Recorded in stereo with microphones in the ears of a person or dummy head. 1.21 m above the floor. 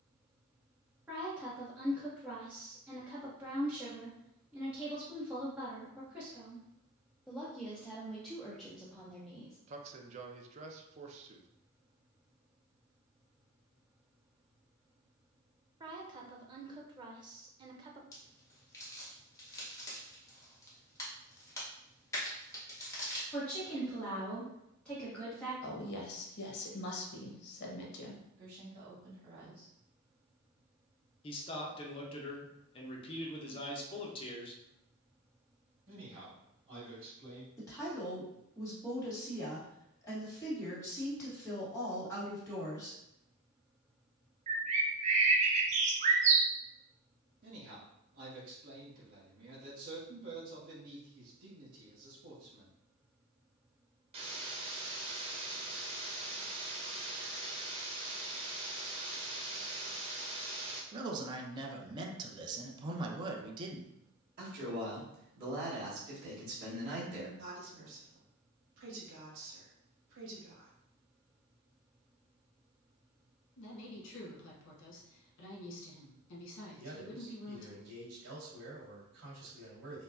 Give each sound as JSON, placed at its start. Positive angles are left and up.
{"t": 1.1, "sound": "a woman speaking", "side_deg": -5, "distance_m": 0.9}
{"t": 7.3, "sound": "a woman speaking", "side_deg": 5, "distance_m": 0.5}
{"t": 9.7, "sound": "a man speaking", "side_deg": -35, "distance_m": 0.6}
{"t": 15.8, "sound": "a woman speaking", "side_deg": -25, "distance_m": 0.6}
{"t": 18.1, "sound": "a crack", "side_deg": 20, "distance_m": 1.1}
{"t": 23.3, "sound": "a woman speaking", "side_deg": 10, "distance_m": 1.0}
{"t": 25.6, "sound": "a woman speaking", "side_deg": 65, "distance_m": 1.0}
{"t": 28.4, "sound": "a woman speaking", "side_deg": -50, "distance_m": 1.9}
{"t": 31.2, "sound": "a man speaking", "side_deg": 30, "distance_m": 0.6}
{"t": 35.9, "sound": "a man speaking", "side_deg": -50, "distance_m": 1.7}
{"t": 37.6, "sound": "a woman speaking", "side_deg": 15, "distance_m": 2.0}
{"t": 44.5, "sound": "a bird", "side_deg": -40, "distance_m": 0.6}
{"t": 47.4, "sound": "a man speaking", "side_deg": -55, "distance_m": 1.0}
{"t": 54.1, "sound": "a hiss", "side_deg": -35, "distance_m": 0.7}
{"t": 60.9, "sound": "a man speaking", "side_deg": -25, "distance_m": 0.6}
{"t": 64.4, "sound": "a man speaking", "side_deg": -55, "distance_m": 1.7}
{"t": 67.4, "sound": "a woman speaking", "side_deg": -70, "distance_m": 0.9}
{"t": 73.6, "sound": "a woman speaking", "side_deg": 70, "distance_m": 1.3}
{"t": 76.8, "sound": "a man speaking", "side_deg": -80, "distance_m": 2.0}